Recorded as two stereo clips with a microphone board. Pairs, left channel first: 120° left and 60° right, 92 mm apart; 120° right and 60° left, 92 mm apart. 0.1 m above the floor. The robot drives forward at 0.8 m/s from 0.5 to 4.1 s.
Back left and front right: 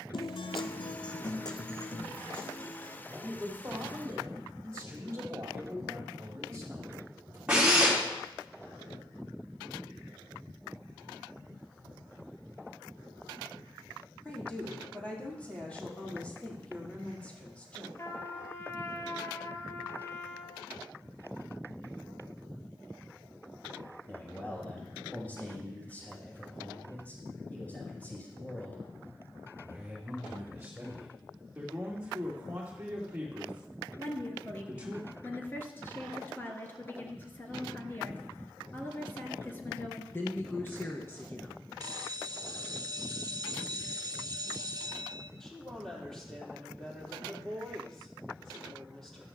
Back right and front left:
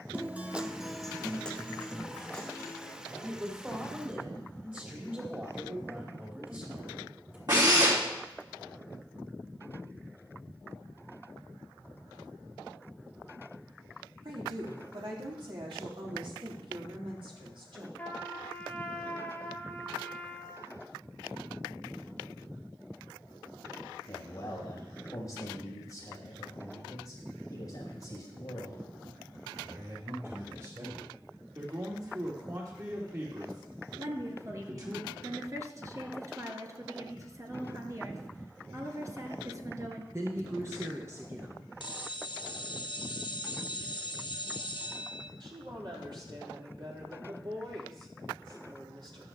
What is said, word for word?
But I don't say I shall always think your remonstrance true. Very well, then. Homesteading youths have ever qualities. He goes out and sees the world. They have nothing to study. They're going through a quantity of papers. One beautiful evening, when the first shades of twilight were beginning to settle upon the earth, Oliver sat at this window and then he grew serious again. Understand any better than the boys.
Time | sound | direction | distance
0.1 | a guitar | 135° left | 0.6 m
3.1 | a man speaking | straight ahead | 4 m
7.5 | a drill | 20° left | 5 m
14.2 | a woman speaking | 45° left | 4 m
18.0 | a trumpet | 175° left | 1.2 m
24.1 | a man speaking | 170° right | 5 m
29.6 | a man speaking | 10° left | 5 m
31.6 | a man speaking | 15° left | 3.5 m
34.0 | a woman speaking | 70° left | 1.4 m
40.1 | a woman speaking | 80° left | 1.5 m
41.8 | a bell | 100° right | 0.8 m
45.4 | a woman speaking | 35° left | 3.5 m